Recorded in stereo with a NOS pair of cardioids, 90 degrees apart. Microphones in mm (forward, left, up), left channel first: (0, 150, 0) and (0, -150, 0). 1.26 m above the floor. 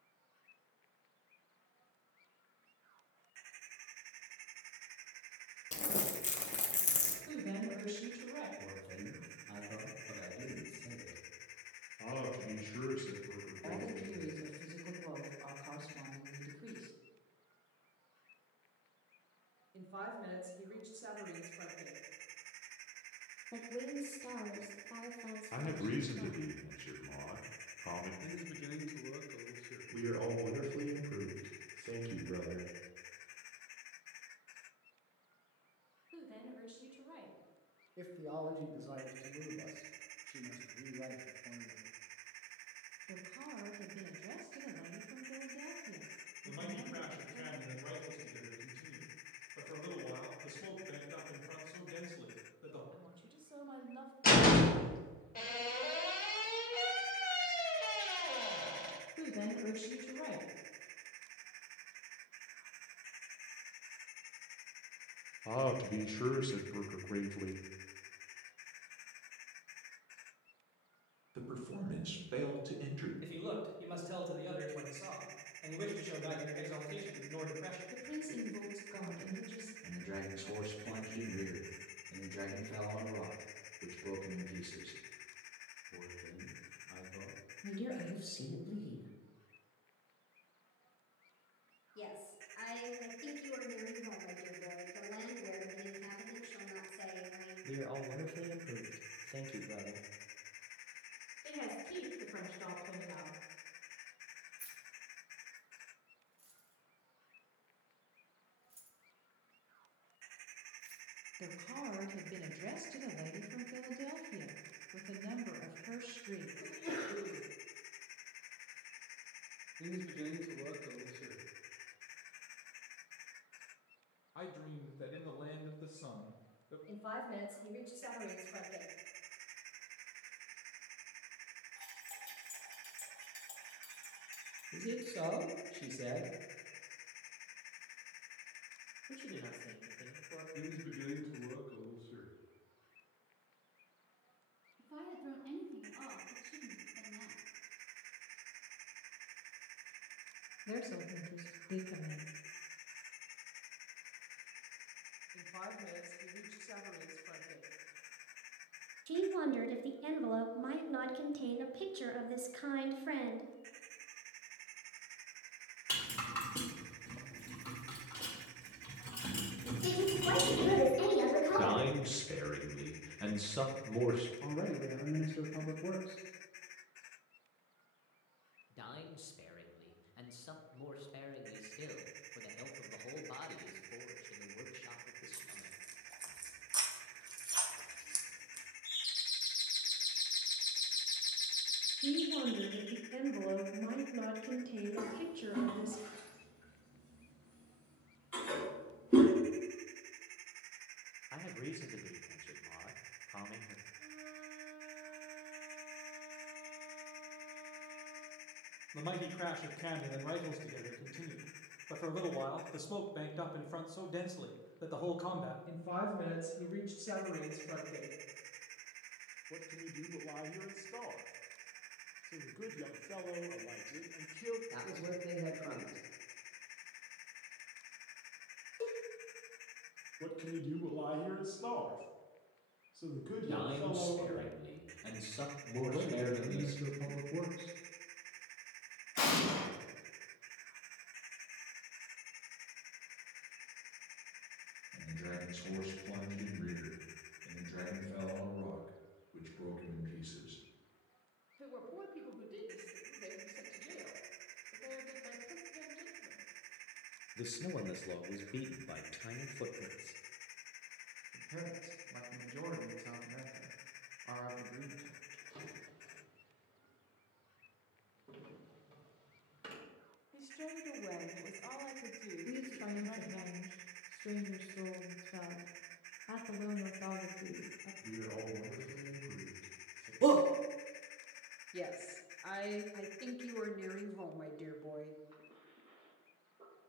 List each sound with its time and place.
5.7 s crumpling: 25° left, 0.7 m
7.3 s a woman speaking: 60° right, 1.3 m
8.6 s a man speaking: 20° right, 1.7 m
12.0 s a man speaking: 30° left, 1.3 m
13.6 s a woman speaking: 15° right, 1.2 m
19.7 s a woman speaking: 40° right, 1.1 m
23.5 s a woman speaking: 10° left, 0.8 m
25.5 s a man speaking: 25° left, 0.6 m
28.2 s a man speaking: 55° left, 0.7 m
29.9 s a man speaking: 50° right, 1.1 m
36.1 s a woman speaking: 5° right, 1.5 m
38.0 s a man speaking: 10° right, 1.0 m
43.1 s a woman speaking: 60° right, 0.6 m
46.4 s a man speaking: 60° left, 1.8 m
52.9 s a woman speaking: 15° right, 0.8 m
54.2 s a door slam: 30° left, 1.1 m
59.2 s a woman speaking: 40° left, 0.8 m
65.5 s a man speaking: 15° left, 0.5 m
71.3 s a man speaking: 55° right, 1.1 m
73.2 s a man speaking: 10° right, 1.8 m
77.9 s a woman speaking: 15° left, 2 m
79.8 s a man speaking: 40° right, 1.1 m
85.9 s a man speaking: 65° left, 0.7 m
87.6 s a man speaking: 30° left, 1.0 m
92.0 s a woman speaking: 45° left, 1.2 m
97.6 s a man speaking: 20° right, 0.6 m
101.4 s a woman speaking: 55° left, 1.7 m
104.6 s keys jangling: 20° right, 1.1 m
111.4 s a woman speaking: 30° right, 0.8 m
116.6 s a sneeze: 15° left, 1.9 m
119.8 s a man speaking: 15° right, 1.2 m
124.3 s a man speaking: 40° left, 0.5 m
126.9 s a woman speaking: 70° left, 1.5 m
131.8 s cutlery clinking: 70° left, 1.2 m
134.7 s a man speaking: 20° right, 0.9 m
139.1 s a man speaking: 25° left, 1.6 m
140.5 s a man speaking: 65° left, 1.8 m
144.8 s a woman speaking: 10° right, 2.0 m
150.7 s a woman speaking: 55° left, 0.5 m
155.3 s a woman speaking: 65° left, 0.7 m
159.1 s a woman speaking: 45° right, 0.7 m
165.9 s a rattle: 5° left, 2 m
169.8 s a woman speaking: 45° left, 0.9 m
171.5 s a man speaking: 5° right, 0.6 m
174.4 s a man speaking: 20° left, 0.7 m
178.7 s a man speaking: 65° left, 0.7 m
185.3 s tearing paper: 15° right, 0.5 m
188.8 s a doorbell: 30° left, 1.1 m
192.0 s a woman speaking: 30° right, 0.9 m
195.0 s a toilet flushing: 5° left, 1.8 m
201.3 s a man speaking: 5° left, 0.6 m
204.0 s a flute: 25° right, 1.0 m
208.9 s a man speaking: 10° left, 0.8 m
215.7 s a woman speaking: 30° left, 0.9 m
219.5 s a man speaking: 10° left, 0.6 m
224.7 s a man speaking: 60° right, 1.1 m
228.8 s a cowbell: 10° left, 0.9 m
230.2 s a man speaking: 15° left, 1.9 m
233.4 s a man speaking: 20° left, 1.6 m
235.8 s a man speaking: 10° right, 0.6 m
239.2 s an explosion: 70° left, 0.9 m
244.9 s a man speaking: 45° left, 1.5 m
251.6 s a woman speaking: 5° right, 1.6 m
257.4 s a man speaking: 40° left, 0.5 m
261.3 s a man speaking: 45° right, 0.6 m
265.3 s a drawer: 20° right, 1.5 m
270.3 s a woman speaking: 10° left, 0.7 m
272.4 s a woman speaking: 55° left, 0.5 m
278.0 s a man speaking: 20° right, 1.6 m
280.2 s a shout: 45° right, 0.5 m
281.7 s a woman speaking: straight ahead, 0.9 m
285.3 s a cough: 15° right, 0.9 m